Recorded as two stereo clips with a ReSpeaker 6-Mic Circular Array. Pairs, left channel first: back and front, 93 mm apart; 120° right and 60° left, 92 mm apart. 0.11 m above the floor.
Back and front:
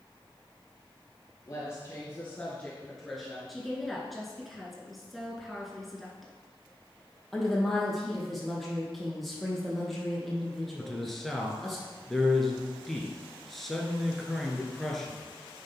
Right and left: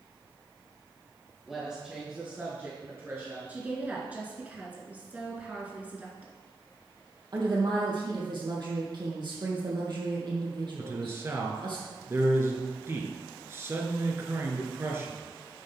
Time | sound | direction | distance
1.5 | a woman speaking | 140° left | 2 m
3.5 | a woman speaking | 90° left | 1.8 m
7.3 | a woman speaking | 90° left | 2.5 m
10.8 | a man speaking | 95° left | 1.4 m